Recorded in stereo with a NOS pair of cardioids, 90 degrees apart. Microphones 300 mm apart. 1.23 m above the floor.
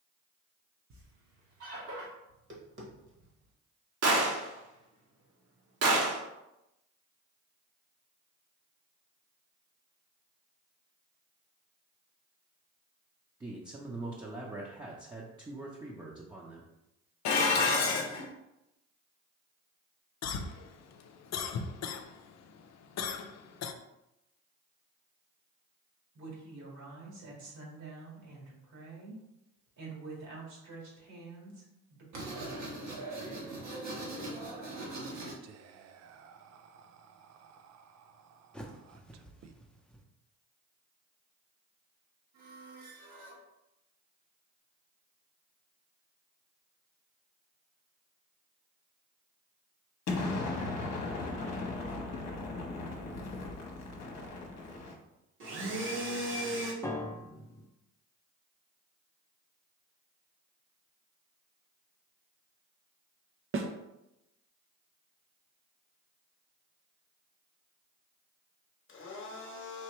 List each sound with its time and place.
0.9 s a squeak: 55° right, 2 m
2.3 s tapping: 40° right, 1.4 m
4.0 s a gunshot: 55° right, 1.3 m
13.4 s a man speaking: 15° right, 0.8 m
17.2 s dishes clattering: 65° left, 0.7 m
20.2 s a cough: 60° left, 0.6 m
26.1 s a woman speaking: 65° right, 2 m
32.1 s writing: 65° right, 1.4 m
35.4 s whispering: 65° right, 0.6 m
38.5 s a bird: 5° left, 0.7 m
42.3 s a squeak: 60° right, 1.5 m
50.1 s an explosion: 65° left, 1.0 m
55.4 s a blender: 45° right, 1.3 m
56.8 s a piano: 10° left, 0.5 m
63.5 s a snare drum: 45° right, 0.7 m
68.9 s a blender: 45° left, 0.9 m